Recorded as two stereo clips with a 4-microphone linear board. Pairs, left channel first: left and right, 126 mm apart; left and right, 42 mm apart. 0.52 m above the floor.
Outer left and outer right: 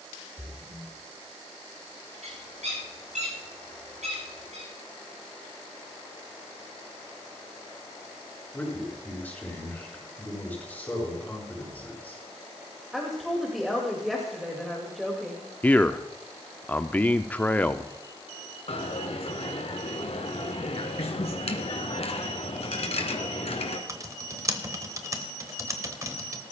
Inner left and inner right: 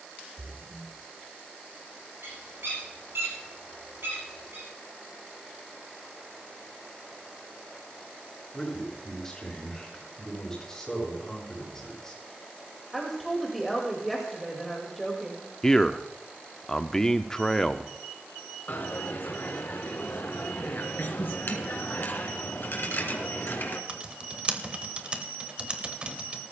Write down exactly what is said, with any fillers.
With you, he exchanged the most subtle confidences. I was told at the elders yesterday that I was joking. Here, I'm being trailed.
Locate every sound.
0.4 s a splash: 55° right (ahead or behind), 8 m
2.2 s a bird: 85° right, 9 m
8.5 s a man speaking: 15° left (ahead or behind), 6 m
12.9 s a woman speaking: centre (ahead or behind), 2.5 m
15.6 s a man speaking: 15° left (ahead or behind), 0.7 m
18.7 s a dropped coin: 55° left (ahead or behind), 1.7 m
23.9 s typing on a keyboard: 30° right (ahead or behind), 1.0 m